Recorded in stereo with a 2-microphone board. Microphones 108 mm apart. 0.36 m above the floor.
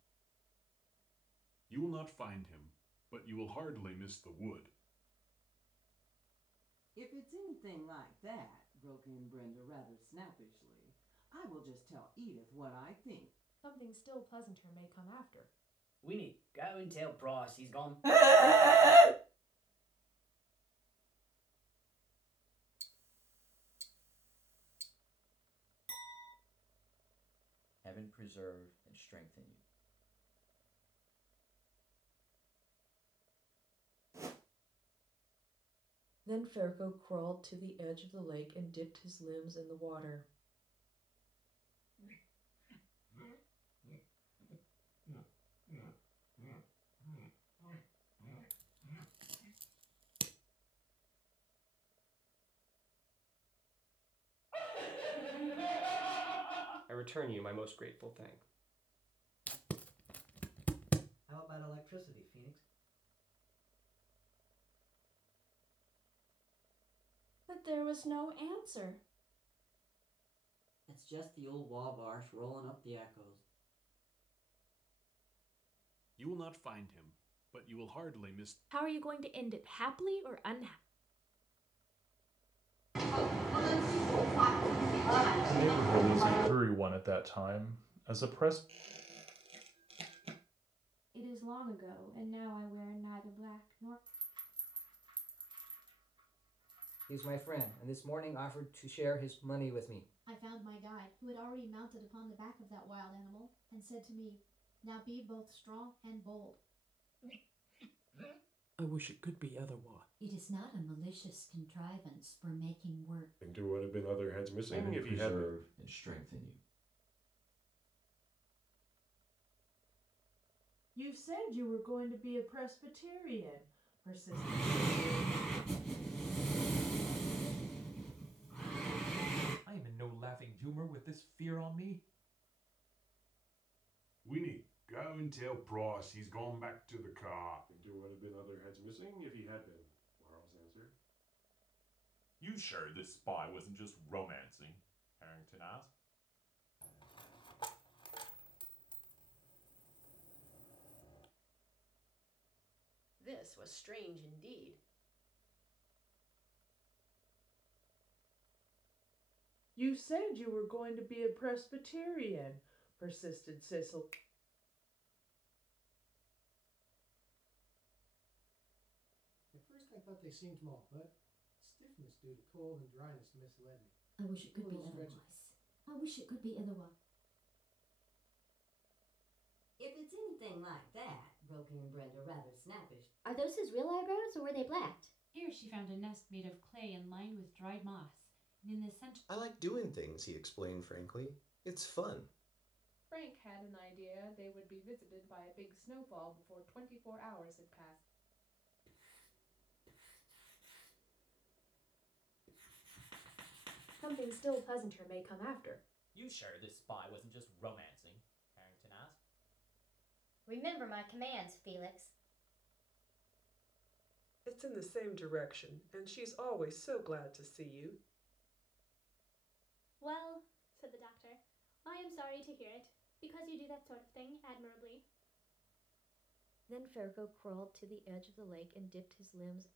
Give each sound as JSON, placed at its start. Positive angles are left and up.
{"t": 1.7, "sound": "a man speaking", "side_deg": 0, "distance_m": 1.3}
{"t": 7.0, "sound": "a woman speaking", "side_deg": -40, "distance_m": 3.0}
{"t": 13.6, "sound": "a woman speaking", "side_deg": 55, "distance_m": 1.4}
{"t": 16.0, "sound": "a man speaking", "side_deg": 15, "distance_m": 2.0}
{"t": 18.0, "sound": "a scream", "side_deg": -30, "distance_m": 2.0}
{"t": 22.8, "sound": "ticking", "side_deg": -25, "distance_m": 0.6}
{"t": 25.9, "sound": "a clink", "side_deg": -80, "distance_m": 3.0}
{"t": 27.8, "sound": "a man speaking", "side_deg": 25, "distance_m": 1.3}
{"t": 34.1, "sound": "a whoosh", "side_deg": -30, "distance_m": 1.4}
{"t": 36.3, "sound": "a woman speaking", "side_deg": -45, "distance_m": 1.8}
{"t": 42.0, "sound": "a squeak", "side_deg": 20, "distance_m": 1.6}
{"t": 48.5, "sound": "scissors", "side_deg": -55, "distance_m": 0.6}
{"t": 54.5, "sound": "laughter", "side_deg": 15, "distance_m": 2.5}
{"t": 56.9, "sound": "a man speaking", "side_deg": -10, "distance_m": 1.8}
{"t": 59.5, "sound": "tape being pulled", "side_deg": 15, "distance_m": 0.6}
{"t": 61.3, "sound": "a man speaking", "side_deg": -55, "distance_m": 4.0}
{"t": 67.5, "sound": "a woman speaking", "side_deg": -45, "distance_m": 1.7}
{"t": 70.9, "sound": "a man speaking", "side_deg": -65, "distance_m": 3.0}
{"t": 76.2, "sound": "a man speaking", "side_deg": 0, "distance_m": 0.8}
{"t": 78.7, "sound": "a woman speaking", "side_deg": -10, "distance_m": 0.8}
{"t": 83.0, "sound": "a bird", "side_deg": 0, "distance_m": 1.7}
{"t": 85.5, "sound": "a man speaking", "side_deg": -30, "distance_m": 1.6}
{"t": 88.7, "sound": "a squeak", "side_deg": -70, "distance_m": 1.6}
{"t": 91.1, "sound": "a woman speaking", "side_deg": -50, "distance_m": 2.0}
{"t": 94.1, "sound": "a rattle", "side_deg": -50, "distance_m": 1.6}
{"t": 97.1, "sound": "a man speaking", "side_deg": 25, "distance_m": 1.5}
{"t": 100.3, "sound": "a woman speaking", "side_deg": -50, "distance_m": 4.0}
{"t": 107.2, "sound": "a squeak", "side_deg": 0, "distance_m": 1.1}
{"t": 108.8, "sound": "a woman speaking", "side_deg": -20, "distance_m": 0.9}
{"t": 110.2, "sound": "a woman speaking", "side_deg": -30, "distance_m": 2.5}
{"t": 113.4, "sound": "a man speaking", "side_deg": 5, "distance_m": 1.5}
{"t": 114.7, "sound": "a man speaking", "side_deg": -35, "distance_m": 3.5}
{"t": 121.0, "sound": "a woman speaking", "side_deg": -25, "distance_m": 3.5}
{"t": 124.3, "sound": "breathing", "side_deg": 5, "distance_m": 2.5}
{"t": 129.7, "sound": "a man speaking", "side_deg": -30, "distance_m": 2.0}
{"t": 134.2, "sound": "a man speaking", "side_deg": -5, "distance_m": 3.0}
{"t": 137.7, "sound": "a man speaking", "side_deg": -55, "distance_m": 3.5}
{"t": 142.4, "sound": "a man speaking", "side_deg": 25, "distance_m": 1.4}
{"t": 146.8, "sound": "a dropped coin", "side_deg": 50, "distance_m": 0.8}
{"t": 153.2, "sound": "a woman speaking", "side_deg": -5, "distance_m": 1.7}
{"t": 159.8, "sound": "a woman speaking", "side_deg": 10, "distance_m": 1.0}
{"t": 164.1, "sound": "a finger snap", "side_deg": 25, "distance_m": 0.7}
{"t": 169.5, "sound": "a man speaking", "side_deg": -60, "distance_m": 4.0}
{"t": 174.2, "sound": "a woman speaking", "side_deg": -45, "distance_m": 4.0}
{"t": 179.8, "sound": "a woman speaking", "side_deg": -55, "distance_m": 4.0}
{"t": 183.2, "sound": "a woman speaking", "side_deg": 20, "distance_m": 1.1}
{"t": 185.3, "sound": "a woman speaking", "side_deg": -10, "distance_m": 3.5}
{"t": 189.3, "sound": "a man speaking", "side_deg": 40, "distance_m": 1.1}
{"t": 193.1, "sound": "a woman speaking", "side_deg": 0, "distance_m": 2.0}
{"t": 198.9, "sound": "writing", "side_deg": -55, "distance_m": 3.5}
{"t": 204.0, "sound": "a woman speaking", "side_deg": 25, "distance_m": 1.7}
{"t": 206.2, "sound": "a man speaking", "side_deg": 35, "distance_m": 1.7}
{"t": 210.5, "sound": "a woman speaking", "side_deg": -25, "distance_m": 2.0}
{"t": 214.5, "sound": "a woman speaking", "side_deg": 5, "distance_m": 1.5}
{"t": 220.0, "sound": "a woman speaking", "side_deg": 25, "distance_m": 1.3}
{"t": 226.7, "sound": "a woman speaking", "side_deg": -10, "distance_m": 0.9}